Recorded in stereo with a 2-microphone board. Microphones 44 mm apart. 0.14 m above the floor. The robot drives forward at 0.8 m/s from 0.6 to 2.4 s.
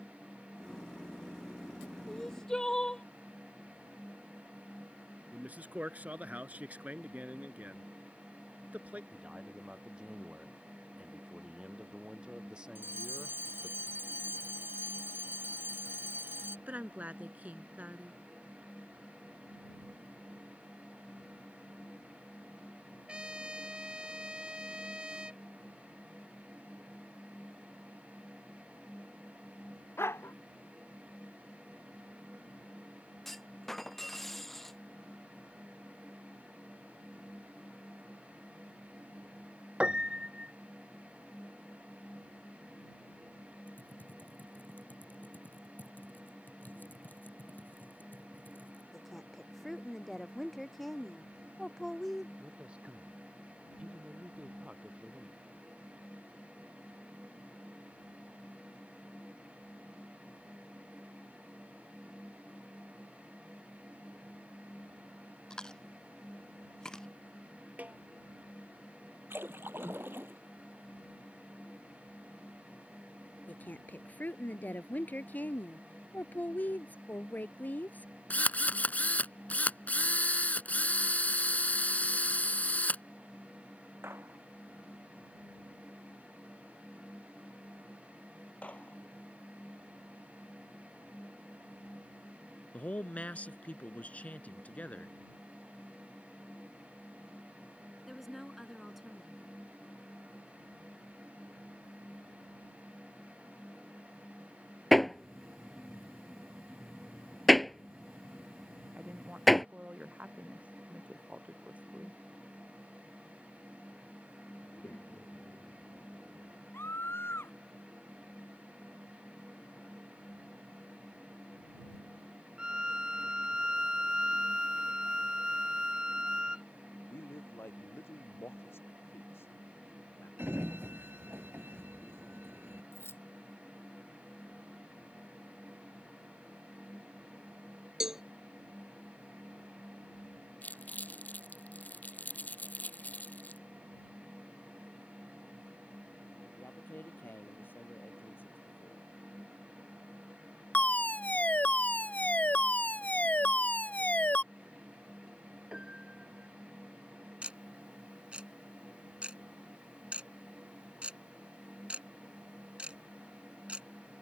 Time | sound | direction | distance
2.1 | crying | 15° left (ahead or behind) | ?
5.3 | a man speaking | 40° right (ahead or behind) | ?
9.1 | a man speaking | 25° right (ahead or behind) | ?
12.8 | a fire alarm | 60° right (ahead or behind) | ?
16.7 | a woman speaking | 40° right (ahead or behind) | ?
23.1 | a trumpet | 25° right (ahead or behind) | ?
30.0 | a dog barking | 85° left | ?
33.2 | a clunk | 10° left (ahead or behind) | ?
39.8 | a piano | 30° right (ahead or behind) | ?
43.7 | typing on a keyboard | 50° left (ahead or behind) | ?
48.9 | a woman speaking | 5° left (ahead or behind) | ?
52.4 | a man speaking | 30° right (ahead or behind) | ?
65.5 | chewing | 15° left (ahead or behind) | ?
67.8 | a snare drum | 40° right (ahead or behind) | ?
69.3 | a splash | 70° right (ahead or behind) | ?
73.5 | a woman speaking | 45° left (ahead or behind) | ?
78.3 | a drill | 40° left (ahead or behind) | ?
84.0 | a gunshot | 75° right (ahead or behind) | ?
88.6 | a gunshot | 30° left (ahead or behind) | ?
92.7 | a man speaking | 35° left (ahead or behind) | ?
98.1 | a woman speaking | centre (ahead or behind) | ?
104.9 | hammering | 5° left (ahead or behind) | ?
109.0 | a woman speaking | 40° right (ahead or behind) | ?
114.6 | a child speaking | 45° left (ahead or behind) | ?
116.7 | a scream | 70° left (ahead or behind) | ?
122.6 | a violin | 20° right (ahead or behind) | ?
127.1 | a man speaking | 70° left (ahead or behind) | ?
130.4 | a sliding door | 60° right (ahead or behind) | ?
132.9 | keys jangling | 70° left (ahead or behind) | ?
138.0 | a cowbell | 10° right (ahead or behind) | ?
140.6 | crumpling | 40° left (ahead or behind) | ?
146.6 | a man speaking | 55° left (ahead or behind) | ?
150.7 | a fire alarm | 40° left (ahead or behind) | ?
155.7 | a piano | 25° right (ahead or behind) | ?
157.4 | ticking | 30° right (ahead or behind) | ?